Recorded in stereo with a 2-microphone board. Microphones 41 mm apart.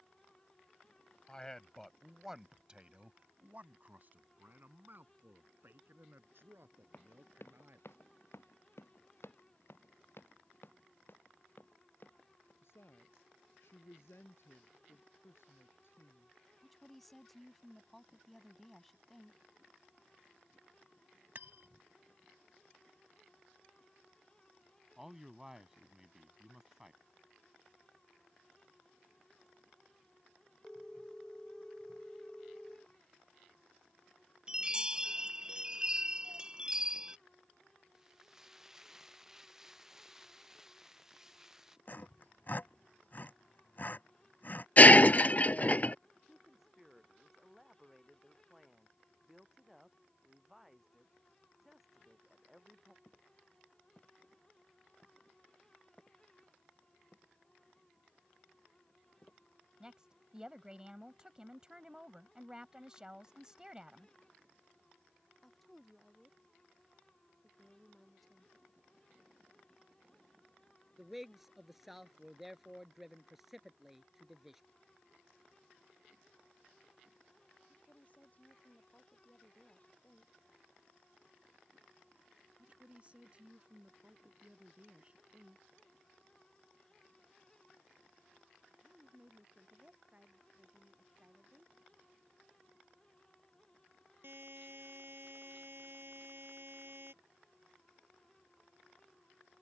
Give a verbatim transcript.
I had but one potato, one crust of bread, a mouthful of bacon, and a drop of milk, and I... Besides, she resented the personal tune. Which what he said to you from the pulpit the other day, I should think. All your lives, it may be, you must fight. Next, the other great animal took him and turned him over and rapped on his shells and stared at him. I've told you I would. But they only mind attention. The Whigs of the South were therefore driven precipitately to division. That's what he said to you from the pulpit the other day, I should think. That's what he said to you from the pulpit the other day, I should think. Made me think of it, cried Virginia excitedly.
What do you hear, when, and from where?
1.3 s a man speaking: 20° left (ahead or behind); by 7.9 s 65° right (ahead or behind)
6.9 s running footsteps: 50° left (ahead or behind); by 12.5 s 45° left (ahead or behind)
12.6 s a woman speaking: 75° left (ahead or behind)
16.6 s a woman speaking: 5° left (ahead or behind)
21.4 s cutlery clinking: 50° right (ahead or behind)
25.0 s a man speaking: 10° right (ahead or behind)
30.6 s a phone ringing: 15° left (ahead or behind)
34.5 s a chime: 20° right (ahead or behind)
37.9 s frying: 15° right (ahead or behind)
41.9 s sawing: 50° left (ahead or behind)
44.8 s breaking glass: 40° left (ahead or behind)
46.1 s a woman speaking: 5° right (ahead or behind)
53.0 s footsteps: 25° left (ahead or behind); by 59.4 s 35° left (ahead or behind)
59.8 s a woman speaking: 20° right (ahead or behind)
65.4 s a woman speaking: centre (ahead or behind)
71.0 s a man speaking: 5° right (ahead or behind)
77.7 s a woman speaking: 35° left (ahead or behind)
82.6 s a woman speaking: 25° right (ahead or behind)
88.8 s a woman speaking: 30° right (ahead or behind)
94.2 s a buzzer: 65° right (ahead or behind)